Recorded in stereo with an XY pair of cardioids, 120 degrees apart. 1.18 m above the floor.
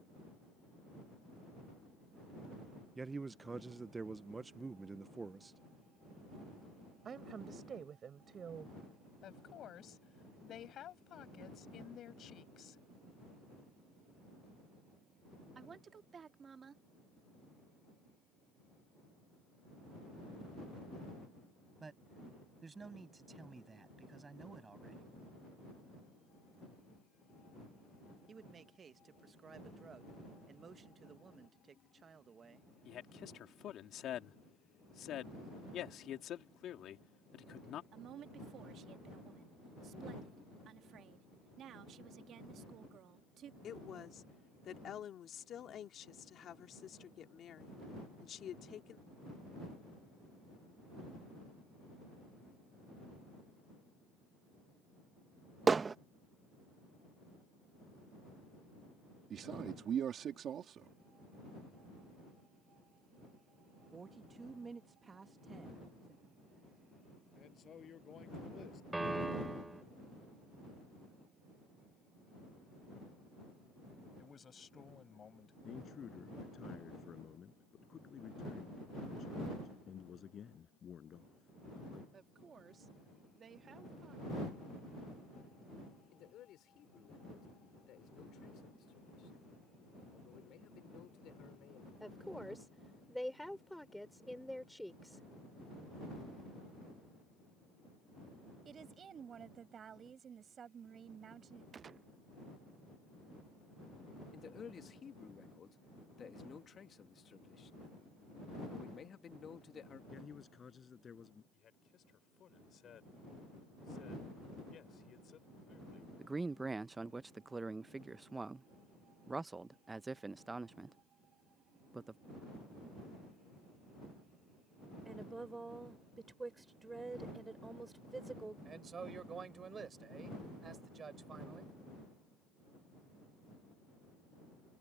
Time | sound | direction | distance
3.0 | a man speaking | 20° right | ?
7.0 | a woman speaking | 40° right | ?
9.2 | a woman speaking | 55° left | ?
15.6 | a woman speaking | 40° right | ?
21.8 | a man speaking | 25° right | ?
28.3 | a man speaking | 40° right | ?
32.9 | a man speaking | 60° left | ?
37.9 | a woman speaking | 60° right | ?
43.6 | a woman speaking | 55° left | ?
55.7 | hammering | 30° right | ?
59.3 | a man speaking | 55° right | ?
63.9 | a woman speaking | 30° right | ?
67.3 | a man speaking | 45° left | ?
68.9 | a piano | 15° right | ?
74.2 | a man speaking | 35° left | ?
75.6 | a man speaking | 45° left | ?
82.1 | a woman speaking | 40° right | ?
86.1 | a man speaking | 65° left | ?
92.0 | a woman speaking | straight ahead | ?
98.7 | a woman speaking | 45° right | ?
101.7 | a gunshot | 40° right | ?
104.3 | a man speaking | 40° left | ?
110.1 | a man speaking | 35° left | ?
111.5 | a man speaking | 50° left | ?
116.2 | a man speaking | 20° right | ?
125.0 | a woman speaking | 20° right | ?
128.7 | a man speaking | 35° right | ?